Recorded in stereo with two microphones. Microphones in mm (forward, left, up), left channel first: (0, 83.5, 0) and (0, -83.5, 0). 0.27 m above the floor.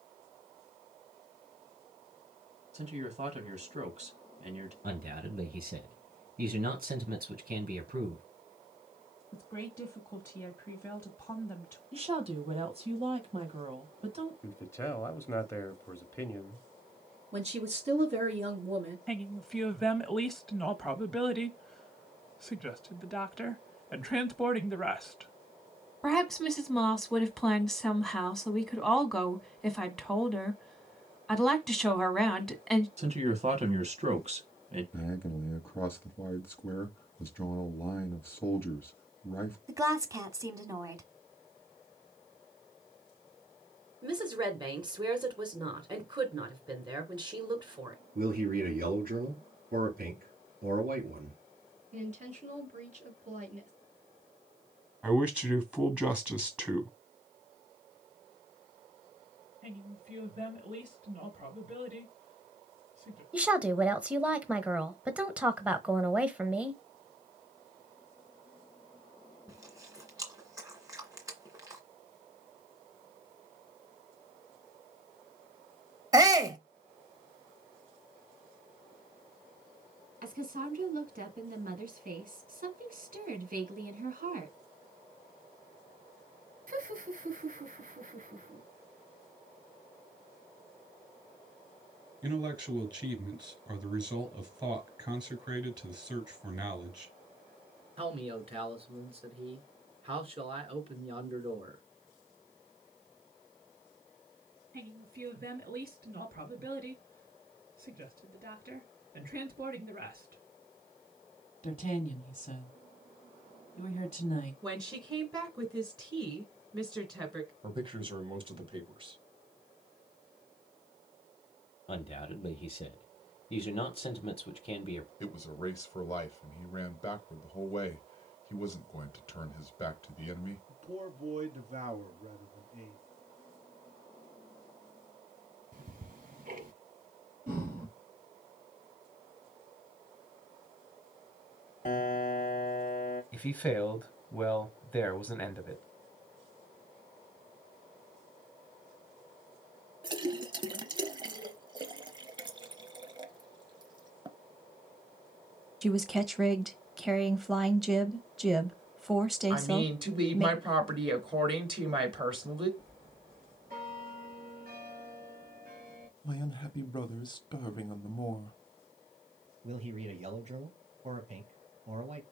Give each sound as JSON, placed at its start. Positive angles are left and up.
{"t": 2.7, "sound": "a man speaking", "side_deg": -45, "distance_m": 2.0}
{"t": 4.8, "sound": "a man speaking", "side_deg": -65, "distance_m": 3.0}
{"t": 9.3, "sound": "a woman speaking", "side_deg": 15, "distance_m": 1.6}
{"t": 11.9, "sound": "a woman speaking", "side_deg": -35, "distance_m": 2.0}
{"t": 14.4, "sound": "a man speaking", "side_deg": 15, "distance_m": 0.9}
{"t": 17.3, "sound": "a woman speaking", "side_deg": -40, "distance_m": 3.0}
{"t": 19.1, "sound": "a woman speaking", "side_deg": 0, "distance_m": 1.2}
{"t": 26.0, "sound": "a woman speaking", "side_deg": 0, "distance_m": 1.7}
{"t": 33.0, "sound": "a man speaking", "side_deg": -45, "distance_m": 1.9}
{"t": 34.9, "sound": "a man speaking", "side_deg": 15, "distance_m": 1.3}
{"t": 39.7, "sound": "a woman speaking", "side_deg": -20, "distance_m": 1.6}
{"t": 44.0, "sound": "a woman speaking", "side_deg": -25, "distance_m": 2.5}
{"t": 48.1, "sound": "a man speaking", "side_deg": -65, "distance_m": 2.5}
{"t": 51.9, "sound": "a woman speaking", "side_deg": -45, "distance_m": 3.5}
{"t": 55.0, "sound": "a man speaking", "side_deg": -5, "distance_m": 2.0}
{"t": 59.6, "sound": "a woman speaking", "side_deg": -45, "distance_m": 3.5}
{"t": 63.3, "sound": "a woman speaking", "side_deg": -10, "distance_m": 1.1}
{"t": 69.5, "sound": "chewing", "side_deg": -20, "distance_m": 2.0}
{"t": 76.1, "sound": "a shout", "side_deg": -20, "distance_m": 1.0}
{"t": 80.2, "sound": "a woman speaking", "side_deg": -60, "distance_m": 2.5}
{"t": 86.7, "sound": "laughter", "side_deg": -55, "distance_m": 1.7}
{"t": 92.2, "sound": "a man speaking", "side_deg": -25, "distance_m": 3.5}
{"t": 98.0, "sound": "a man speaking", "side_deg": -35, "distance_m": 3.0}
{"t": 104.7, "sound": "a woman speaking", "side_deg": -65, "distance_m": 4.0}
{"t": 111.6, "sound": "a woman speaking", "side_deg": 40, "distance_m": 1.7}
{"t": 114.6, "sound": "a woman speaking", "side_deg": -25, "distance_m": 2.5}
{"t": 117.6, "sound": "a man speaking", "side_deg": -30, "distance_m": 1.5}
{"t": 121.9, "sound": "a man speaking", "side_deg": 35, "distance_m": 1.0}
{"t": 125.2, "sound": "a man speaking", "side_deg": 20, "distance_m": 1.2}
{"t": 130.7, "sound": "a man speaking", "side_deg": -45, "distance_m": 2.5}
{"t": 135.7, "sound": "ticking", "side_deg": -55, "distance_m": 1.5}
{"t": 137.5, "sound": "breathing", "side_deg": -60, "distance_m": 3.5}
{"t": 141.8, "sound": "a piano", "side_deg": 50, "distance_m": 0.8}
{"t": 143.3, "sound": "a man speaking", "side_deg": 10, "distance_m": 1.5}
{"t": 150.0, "sound": "a splash", "side_deg": -25, "distance_m": 0.7}
{"t": 155.8, "sound": "a woman speaking", "side_deg": 0, "distance_m": 1.1}
{"t": 159.5, "sound": "a woman speaking", "side_deg": -30, "distance_m": 3.0}
{"t": 162.8, "sound": "a bell", "side_deg": -60, "distance_m": 3.0}
{"t": 166.2, "sound": "a man speaking", "side_deg": 30, "distance_m": 1.0}
{"t": 169.6, "sound": "a man speaking", "side_deg": -40, "distance_m": 1.4}